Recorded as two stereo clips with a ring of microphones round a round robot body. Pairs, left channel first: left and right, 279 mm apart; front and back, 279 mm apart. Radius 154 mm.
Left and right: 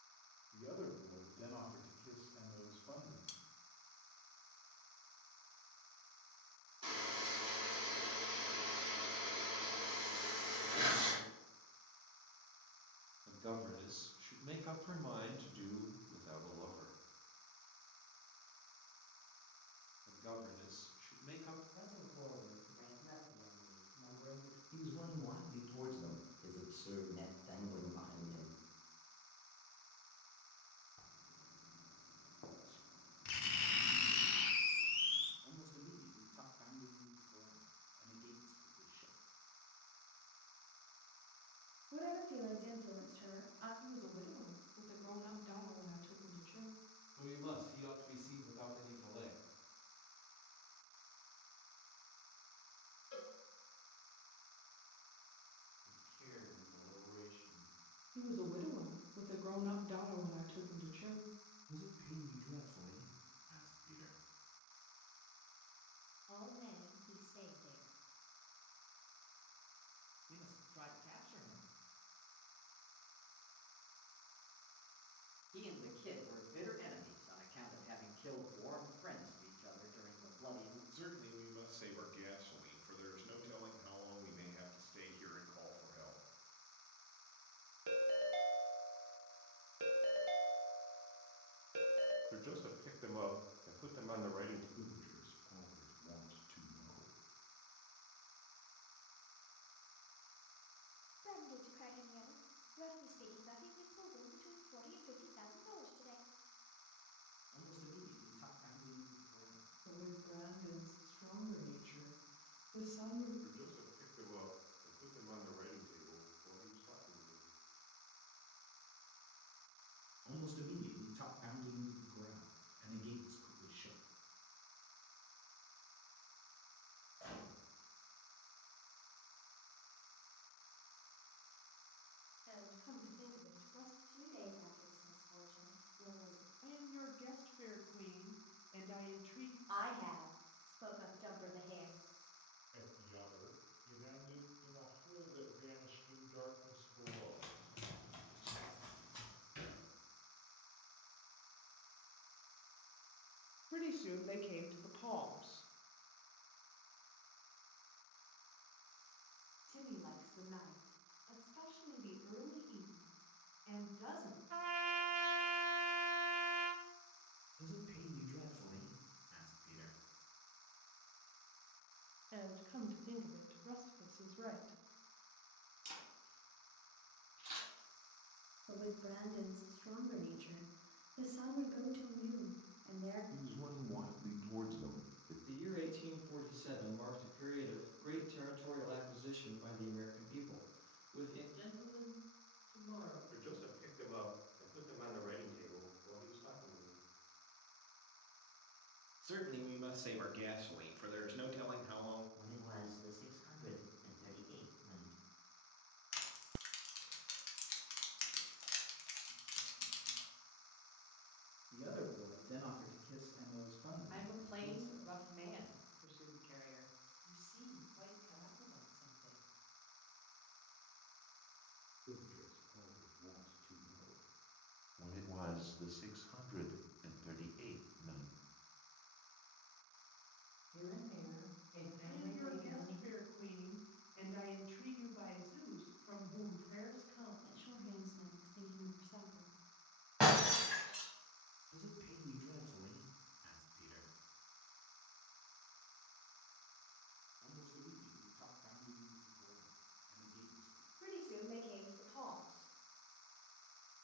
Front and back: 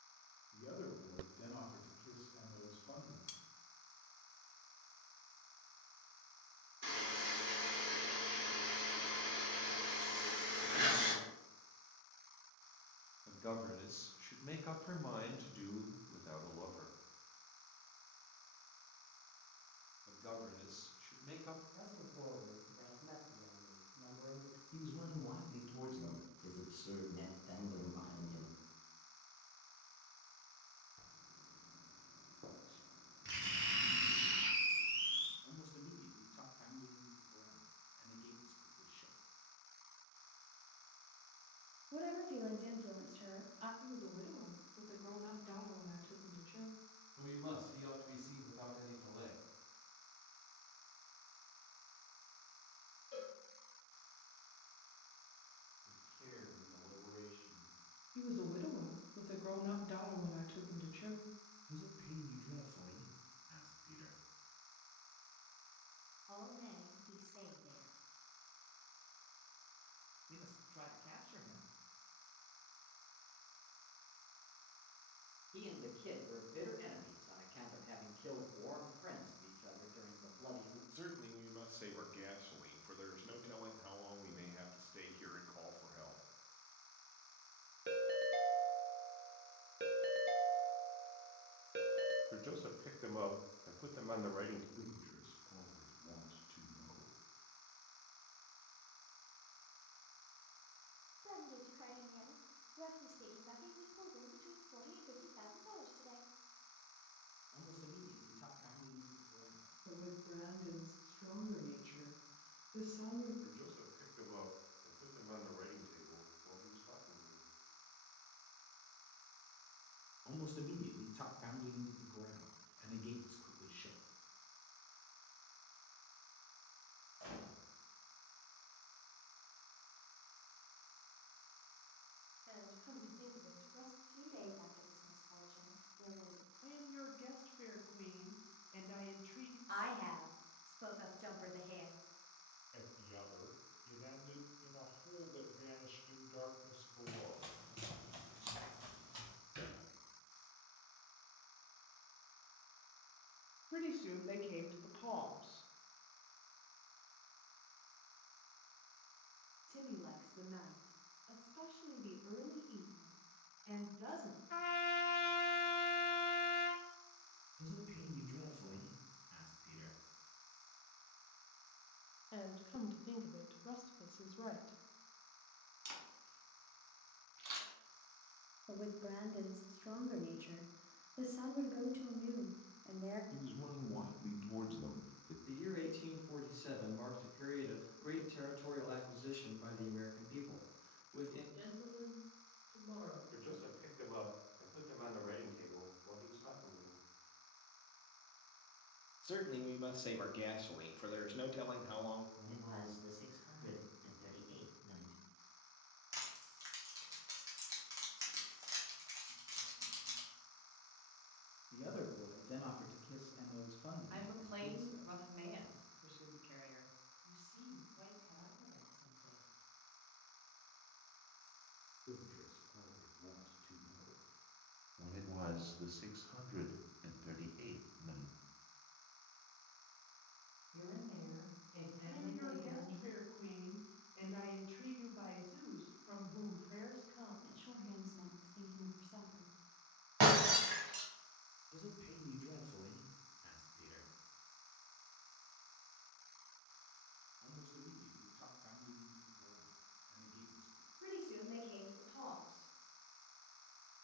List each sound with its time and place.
0.5 s a man speaking: 10° left, 1.0 m
3.3 s cutlery clinking: 20° left, 0.5 m
6.8 s a buzzer: 155° right, 1.6 m
13.3 s a man speaking: 65° right, 0.8 m
20.1 s a man speaking: 90° left, 1.0 m
21.7 s a man speaking: 115° left, 2 m
24.7 s a man speaking: 30° left, 1.4 m
31.0 s writing: 125° left, 0.6 m
35.4 s a man speaking: 15° right, 0.9 m
41.9 s a woman speaking: 125° right, 0.7 m
43.8 s a woman speaking: 100° left, 1.2 m
47.2 s a man speaking: 100° left, 2 m
53.1 s a cowbell: 65° left, 1.2 m
55.9 s a man speaking: 105° left, 1.7 m
58.1 s a woman speaking: 35° right, 0.9 m
61.7 s a man speaking: 150° right, 1.8 m
66.3 s a woman speaking: 115° left, 0.7 m
70.3 s a man speaking: 140° right, 0.6 m
75.5 s a man speaking: 135° left, 2.0 m
80.9 s a man speaking: 100° right, 0.7 m
87.9 s a ringtone: 125° right, 0.6 m
92.3 s a man speaking: 135° right, 0.6 m
94.8 s a man speaking: 60° left, 0.9 m
101.2 s a woman speaking: 115° left, 0.7 m
107.5 s a man speaking: 70° left, 1.5 m
109.8 s a woman speaking: 130° left, 1.7 m
113.4 s a man speaking: 170° right, 1.9 m
120.2 s a man speaking: 80° right, 1.2 m
127.2 s a gunshot: 175° left, 1.7 m
132.5 s a woman speaking: 135° left, 0.9 m
134.1 s a woman speaking: 150° right, 1.3 m
136.6 s a woman speaking: 40° left, 0.7 m
139.7 s a woman speaking: 155° right, 0.9 m
142.7 s a man speaking: 60° right, 1.6 m
147.1 s running footsteps: 90° left, 0.9 m; by 149.3 s straight behind, 1.5 m
149.6 s a thud: 150° right, 1.5 m
153.7 s a woman speaking: 45° left, 0.6 m
159.7 s a woman speaking: 135° left, 1.6 m
164.5 s a trumpet: 55° right, 0.6 m
167.6 s a man speaking: 175° left, 2.5 m
172.3 s a woman speaking: 55° right, 0.6 m
175.8 s a camera shutter: 155° right, 1.2 m
178.7 s a woman speaking: 100° right, 0.9 m
183.3 s a man speaking: 30° right, 0.7 m
185.4 s a man speaking: 80° right, 1.6 m
191.5 s a woman speaking: 70° left, 2 m
193.3 s a man speaking: 145° left, 2.5 m
199.2 s a man speaking: 70° right, 0.9 m
202.3 s a man speaking: 170° left, 1.8 m
206.1 s crushing: 105° left, 0.8 m
211.7 s a man speaking: 60° right, 0.9 m
214.1 s a woman speaking: 175° right, 1.0 m
217.2 s a woman speaking: 175° left, 2 m
222.1 s a man speaking: 55° right, 1.2 m
225.0 s a man speaking: straight behind, 0.6 m
230.7 s a woman speaking: 145° left, 2.5 m
232.1 s a woman speaking: 70° left, 2 m
237.4 s a woman speaking: 90° left, 1.2 m
240.2 s breaking glass: 175° right, 1.2 m
241.7 s a man speaking: 70° right, 1.2 m
247.4 s a man speaking: 170° right, 0.8 m
251.0 s a woman speaking: 145° left, 2.0 m